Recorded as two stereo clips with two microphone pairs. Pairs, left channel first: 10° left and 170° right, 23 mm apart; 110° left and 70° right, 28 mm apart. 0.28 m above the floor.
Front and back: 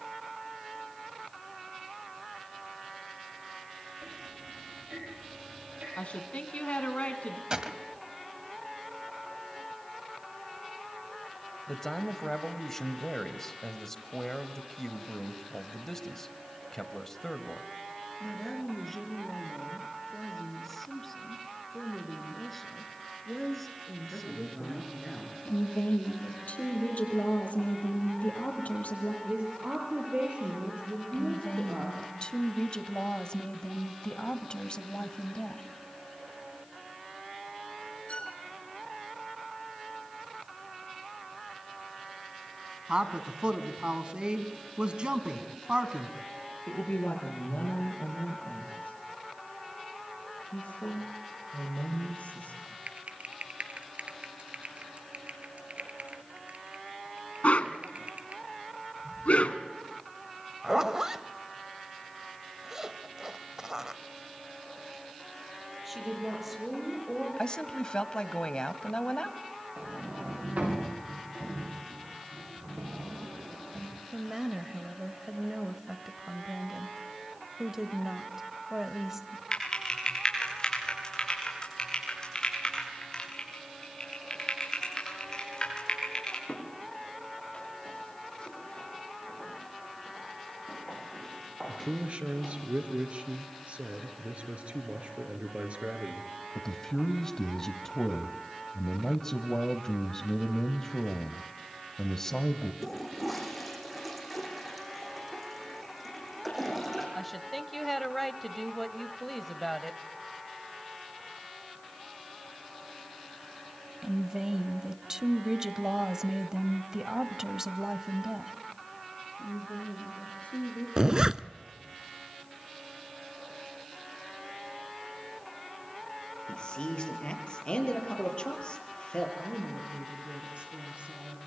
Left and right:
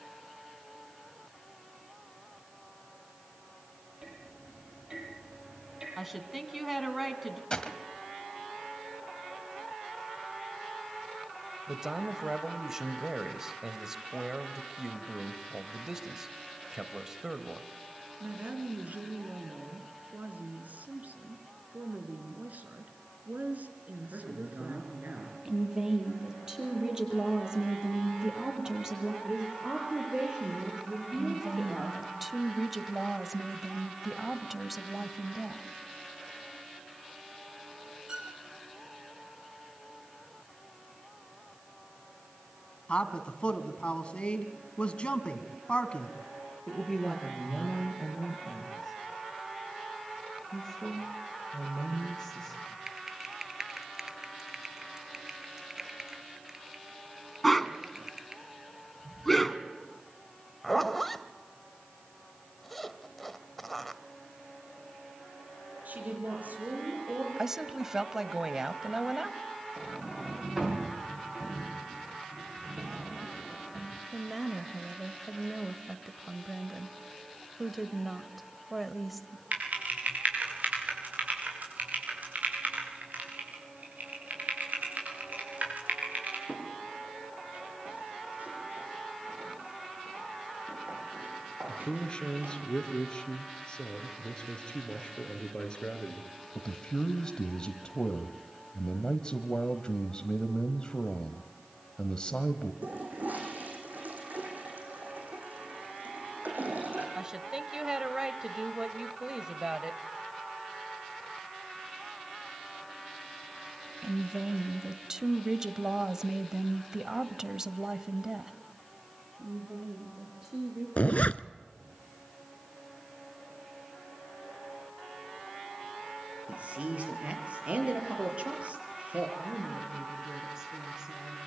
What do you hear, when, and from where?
4.0 s ticking: 130° right, 8 m
6.0 s a woman speaking: 15° left, 2.5 m
7.5 s a gunshot: 160° left, 2.0 m
11.7 s a man speaking: 40° right, 1.5 m
18.2 s a woman speaking: 65° right, 4 m
24.0 s a man speaking: 75° right, 5.5 m
25.4 s a woman speaking: straight ahead, 6.5 m
29.2 s a woman speaking: 125° right, 5.5 m
31.1 s a woman speaking: 15° left, 1.9 m
38.1 s a violin: 10° right, 4 m
42.9 s a man speaking: 155° left, 2.5 m
46.7 s a woman speaking: 25° left, 5.5 m
52.9 s typing on a keyboard: 140° right, 2 m
57.4 s a whoosh: 25° left, 1.4 m
60.6 s a zipper: 165° right, 1.1 m
65.8 s a woman speaking: 85° right, 8 m
67.4 s a woman speaking: 10° right, 1.2 m
69.8 s a sliding door: 145° right, 7 m
74.1 s a woman speaking: 145° right, 1.1 m
79.5 s typing on a keyboard: 45° right, 7.5 m
86.5 s footsteps: 25° right, 6.5 m; by 92.6 s 75° right, 8 m
91.7 s a man speaking: 170° left, 4 m
96.5 s a man speaking: 70° left, 1.2 m
102.8 s a toilet flushing: 75° right, 6 m
107.2 s a woman speaking: 70° right, 1.1 m
114.0 s a woman speaking: 115° right, 1.2 m
119.4 s a woman speaking: 10° right, 5 m
121.0 s a zipper: 140° left, 0.6 m
126.5 s a man speaking: 30° right, 5.5 m
129.4 s a woman speaking: 135° right, 4.5 m